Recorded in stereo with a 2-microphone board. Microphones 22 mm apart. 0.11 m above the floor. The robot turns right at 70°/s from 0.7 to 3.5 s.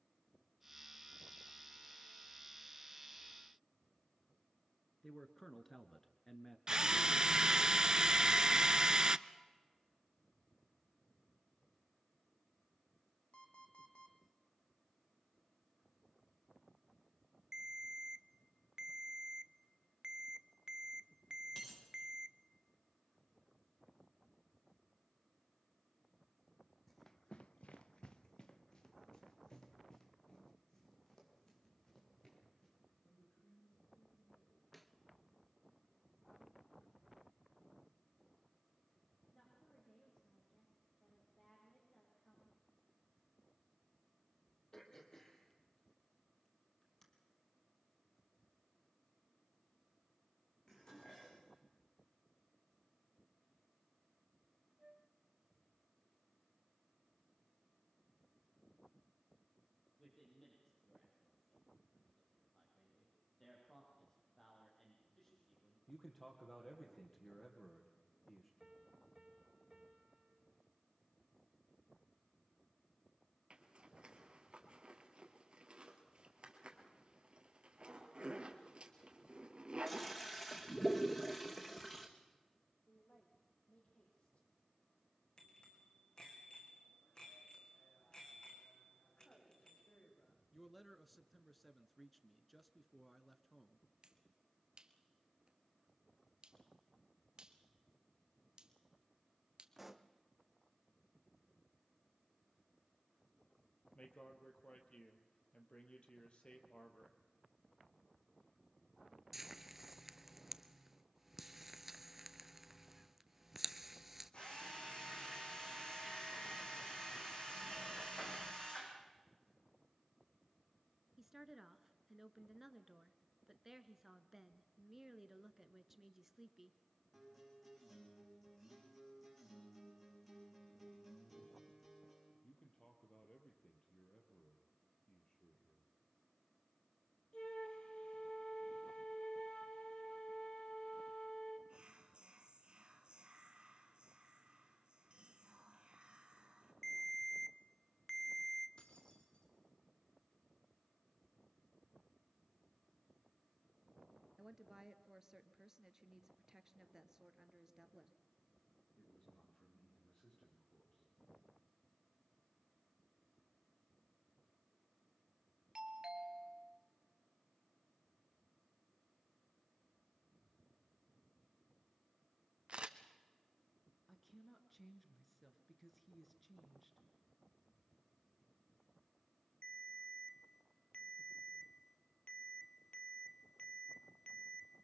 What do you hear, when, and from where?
5.0 s a man speaking: 20° left (ahead or behind), 1.2 m
6.7 s a drill: 35° right (ahead or behind), 0.5 m
13.3 s an alarm clock: 60° left (ahead or behind), 2 m
17.5 s a ringtone: 35° right (ahead or behind), 0.7 m
21.6 s a dropped coin: 15° left (ahead or behind), 9 m
26.9 s running footsteps: 10° left (ahead or behind), 1.0 m; by 32.8 s 30° left (ahead or behind), 8.5 m
33.0 s a woman speaking: 75° left (ahead or behind), 7 m
34.7 s a snare drum: 5° left (ahead or behind), 1.3 m
39.3 s a woman speaking: 70° left (ahead or behind), 7 m
44.7 s throat clearing: 35° left (ahead or behind), 3 m
50.7 s dishes clattering: 40° left (ahead or behind), 6 m
54.8 s a flute: 20° right (ahead or behind), 1.8 m
60.0 s a man speaking: 15° left (ahead or behind), 5.5 m
65.9 s a man speaking: 25° left (ahead or behind), 3 m
68.6 s a piano: 25° right (ahead or behind), 6 m
73.5 s a zipper: 55° right (ahead or behind), 2.5 m
79.9 s a toilet flushing: 15° left (ahead or behind), 2.5 m
82.9 s a woman speaking: 65° left (ahead or behind), 4.5 m
85.4 s a bicycle bell: 45° left (ahead or behind), 4.5 m
89.1 s a woman speaking: 70° left (ahead or behind), 8.5 m
90.5 s a man speaking: 5° left (ahead or behind), 1.1 m
94.0 s a finger snap: 45° right (ahead or behind), 1.6 m
99.8 s a pop: 5° right (ahead or behind), 1.2 m
104.0 s a man speaking: 65° left (ahead or behind), 3 m
109.3 s frying: 10° right (ahead or behind), 0.8 m
114.3 s a drill: 50° left (ahead or behind), 5 m
121.2 s a woman speaking: 15° right (ahead or behind), 1.1 m
127.1 s a guitar: 5° left (ahead or behind), 8 m
132.4 s a man speaking: 45° left (ahead or behind), 2.5 m
137.3 s a flute: 55° left (ahead or behind), 2 m
141.7 s whispering: 55° right (ahead or behind), 2 m
146.8 s a ringtone: 10° left (ahead or behind), 0.5 m
148.8 s keys jangling: 55° left (ahead or behind), 4 m
154.4 s a woman speaking: 25° right (ahead or behind), 1.5 m
159.0 s a man speaking: 65° left (ahead or behind), 8 m
165.8 s a doorbell: 35° right (ahead or behind), 2 m
172.7 s a camera shutter: 55° right (ahead or behind), 1.3 m
174.1 s a woman speaking: 5° left (ahead or behind), 1.9 m
179.6 s a ringtone: 65° left (ahead or behind), 1.5 m